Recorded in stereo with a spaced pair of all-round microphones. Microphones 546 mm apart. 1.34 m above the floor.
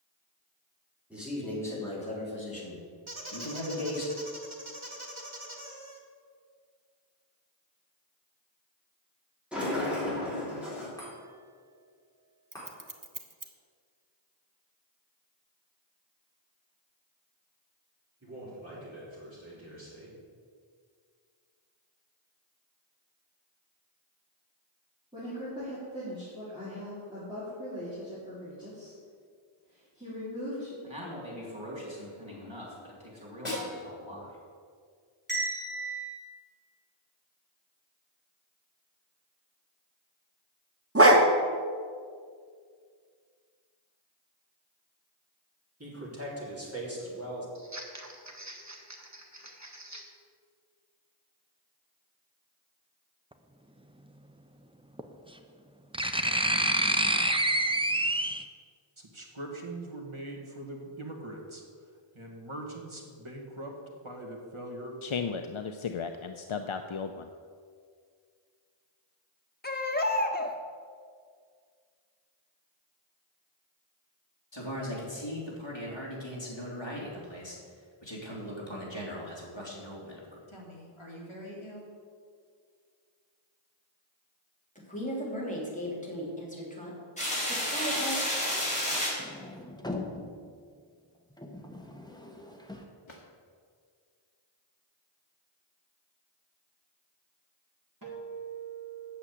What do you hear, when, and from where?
1.1 s a man speaking: centre (ahead or behind), 4 m; by 4.1 s 80° left, 2.5 m
3.1 s a squeak: 60° right (ahead or behind), 1.7 m
9.5 s a sliding door: centre (ahead or behind), 3 m
11.0 s a chime: 5° left (ahead or behind), 4 m
12.5 s scissors: 35° right (ahead or behind), 0.9 m
18.2 s a man speaking: 30° right (ahead or behind), 4.5 m
25.1 s a woman speaking: 10° right (ahead or behind), 3.5 m
30.8 s a man speaking: 55° right (ahead or behind), 3.5 m
33.5 s a snare drum: 65° left (ahead or behind), 4.5 m
35.3 s a bell: 20° right (ahead or behind), 4 m
41.0 s a dog barking: 25° right (ahead or behind), 1.0 m
45.8 s a man speaking: 25° right (ahead or behind), 3.5 m
47.5 s scissors: 30° right (ahead or behind), 1.2 m
53.3 s writing: 10° right (ahead or behind), 0.6 m
59.0 s a man speaking: 60° right (ahead or behind), 1.7 m
65.0 s a man speaking: 65° left (ahead or behind), 0.5 m
69.6 s a baby crying: 20° left (ahead or behind), 0.9 m
74.5 s a man speaking: 50° left (ahead or behind), 3 m
80.5 s a woman speaking: 65° left (ahead or behind), 2 m
84.8 s a woman speaking: 15° left (ahead or behind), 3 m
87.2 s frying: 15° left (ahead or behind), 4 m
89.2 s a sliding door: 10° left (ahead or behind), 1.0 m
93.1 s a drawer: 60° left (ahead or behind), 1.5 m
98.0 s a guitar: 35° right (ahead or behind), 2.5 m